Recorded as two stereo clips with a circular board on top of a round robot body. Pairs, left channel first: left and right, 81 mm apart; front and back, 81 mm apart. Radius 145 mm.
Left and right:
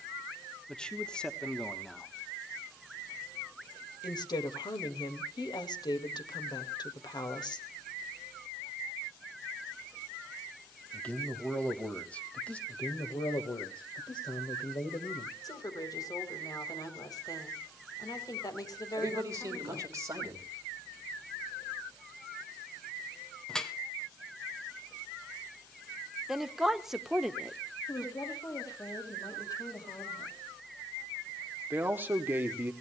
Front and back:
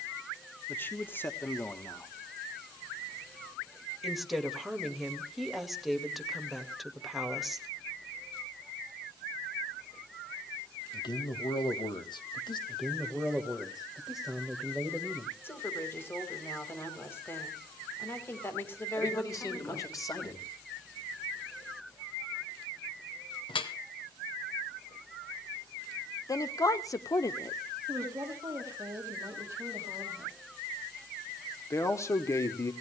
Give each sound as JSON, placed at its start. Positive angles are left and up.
{"t": 0.7, "sound": "a man speaking", "azimuth_deg": 25, "distance_m": 1.3}
{"t": 4.0, "sound": "a woman speaking", "azimuth_deg": 90, "distance_m": 2.5}
{"t": 10.9, "sound": "a man speaking", "azimuth_deg": 20, "distance_m": 2.5}
{"t": 12.7, "sound": "a man speaking", "azimuth_deg": 95, "distance_m": 2.0}
{"t": 15.4, "sound": "a woman speaking", "azimuth_deg": 60, "distance_m": 3.5}
{"t": 18.9, "sound": "a man speaking", "azimuth_deg": -45, "distance_m": 3.5}
{"t": 23.5, "sound": "dripping", "azimuth_deg": 10, "distance_m": 1.4}
{"t": 26.3, "sound": "a woman speaking", "azimuth_deg": -5, "distance_m": 1.4}
{"t": 27.9, "sound": "a woman speaking", "azimuth_deg": 125, "distance_m": 5.0}
{"t": 31.7, "sound": "a man speaking", "azimuth_deg": -35, "distance_m": 1.3}